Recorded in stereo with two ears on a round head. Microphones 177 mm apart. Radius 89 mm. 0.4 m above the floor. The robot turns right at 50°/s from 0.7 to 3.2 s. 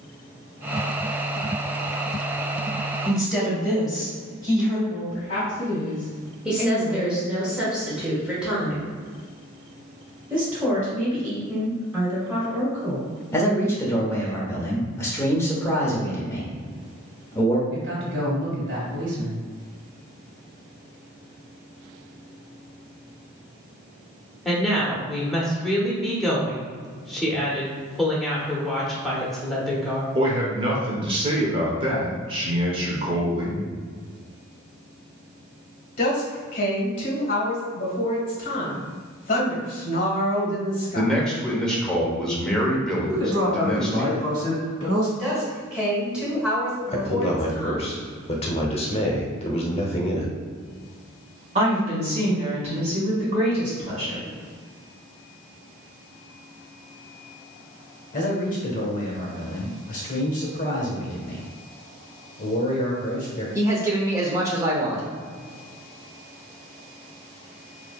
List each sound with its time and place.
3.0 s a woman speaking: 5° left (ahead or behind), 1.3 m; by 4.8 s centre (ahead or behind), 1.3 m
4.9 s a woman speaking: 35° left (ahead or behind), 1.8 m
6.5 s a woman speaking: 5° right (ahead or behind), 1.2 m
10.3 s a woman speaking: 10° right (ahead or behind), 1.7 m
13.3 s a man speaking: 15° left (ahead or behind), 1.0 m
17.7 s a man speaking: 65° right (ahead or behind), 1.8 m
24.4 s a woman speaking: centre (ahead or behind), 0.9 m
30.1 s a man speaking: 25° right (ahead or behind), 0.9 m
36.0 s a woman speaking: 45° left (ahead or behind), 2.0 m
41.0 s a man speaking: 5° left (ahead or behind), 0.9 m
43.1 s a man speaking: 60° right (ahead or behind), 2.0 m
45.2 s a woman speaking: 5° right (ahead or behind), 1.5 m
46.9 s a man speaking: 30° left (ahead or behind), 0.9 m
51.5 s a woman speaking: 35° right (ahead or behind), 1.9 m
58.1 s a man speaking: 40° left (ahead or behind), 1.2 m
63.5 s a man speaking: 15° right (ahead or behind), 0.8 m